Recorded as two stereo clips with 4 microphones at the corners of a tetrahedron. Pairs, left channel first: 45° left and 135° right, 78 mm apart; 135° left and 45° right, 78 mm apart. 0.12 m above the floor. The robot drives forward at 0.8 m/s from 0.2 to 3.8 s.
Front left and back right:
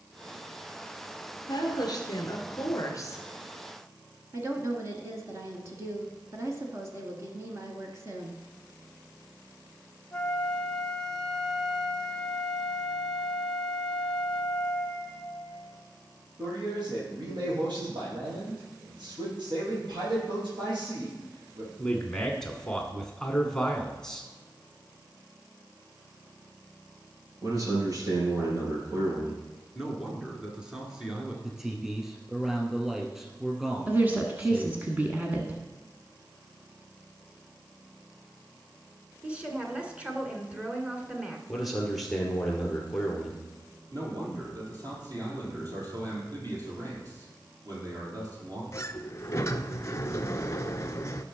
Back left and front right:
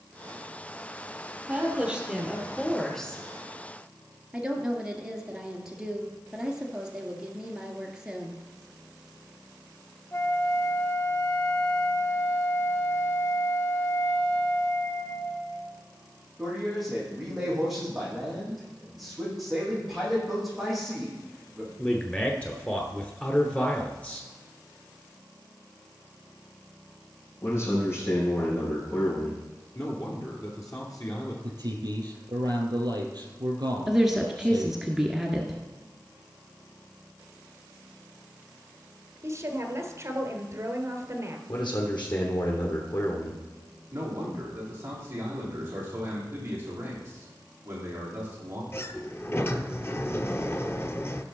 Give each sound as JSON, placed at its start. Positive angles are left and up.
{"t": 1.5, "sound": "a woman speaking", "azimuth_deg": 25, "distance_m": 2.5}
{"t": 4.3, "sound": "a woman speaking", "azimuth_deg": -120, "distance_m": 1.5}
{"t": 10.1, "sound": "a flute", "azimuth_deg": 125, "distance_m": 1.0}
{"t": 16.4, "sound": "a man speaking", "azimuth_deg": -135, "distance_m": 4.5}
{"t": 21.8, "sound": "a man speaking", "azimuth_deg": 110, "distance_m": 1.1}
{"t": 27.4, "sound": "a man speaking", "azimuth_deg": -175, "distance_m": 5.0}
{"t": 29.8, "sound": "a man speaking", "azimuth_deg": 145, "distance_m": 2.0}
{"t": 31.4, "sound": "a man speaking", "azimuth_deg": -55, "distance_m": 3.0}
{"t": 33.9, "sound": "a woman speaking", "azimuth_deg": -125, "distance_m": 1.1}
{"t": 39.2, "sound": "a woman speaking", "azimuth_deg": -70, "distance_m": 1.4}
{"t": 41.5, "sound": "a man speaking", "azimuth_deg": 135, "distance_m": 3.0}
{"t": 43.9, "sound": "a man speaking", "azimuth_deg": -105, "distance_m": 4.5}
{"t": 48.7, "sound": "a sliding door", "azimuth_deg": 85, "distance_m": 0.6}